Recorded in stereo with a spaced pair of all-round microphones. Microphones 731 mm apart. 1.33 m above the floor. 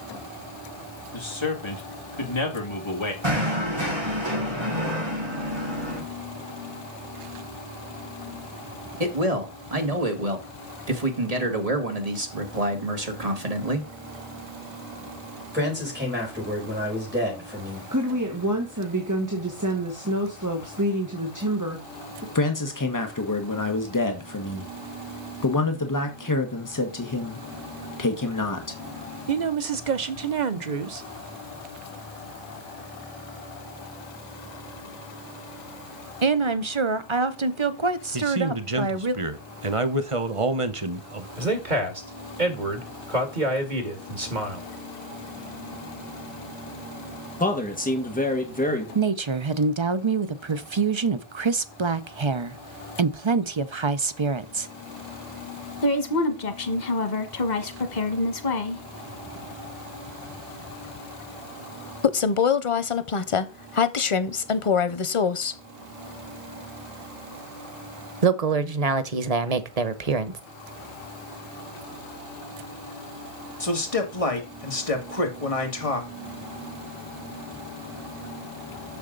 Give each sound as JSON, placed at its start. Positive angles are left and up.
{"t": 1.1, "sound": "a man speaking", "side_deg": 40, "distance_m": 2.5}
{"t": 3.2, "sound": "knocking", "side_deg": -35, "distance_m": 5.5}
{"t": 9.0, "sound": "a man speaking", "side_deg": -55, "distance_m": 1.7}
{"t": 15.5, "sound": "a man speaking", "side_deg": -15, "distance_m": 5.0}
{"t": 17.9, "sound": "a woman speaking", "side_deg": -25, "distance_m": 1.2}
{"t": 22.4, "sound": "a man speaking", "side_deg": 25, "distance_m": 1.2}
{"t": 29.3, "sound": "a woman speaking", "side_deg": -75, "distance_m": 0.9}
{"t": 36.2, "sound": "a woman speaking", "side_deg": -45, "distance_m": 0.7}
{"t": 38.1, "sound": "a man speaking", "side_deg": -45, "distance_m": 0.9}
{"t": 41.4, "sound": "a man speaking", "side_deg": -85, "distance_m": 2.0}
{"t": 47.4, "sound": "a man speaking", "side_deg": 10, "distance_m": 1.7}
{"t": 49.0, "sound": "a woman speaking", "side_deg": -40, "distance_m": 0.7}
{"t": 55.8, "sound": "a woman speaking", "side_deg": 75, "distance_m": 1.5}
{"t": 62.0, "sound": "a woman speaking", "side_deg": 45, "distance_m": 0.8}
{"t": 68.2, "sound": "a woman speaking", "side_deg": -55, "distance_m": 0.9}
{"t": 73.6, "sound": "a man speaking", "side_deg": 50, "distance_m": 2.0}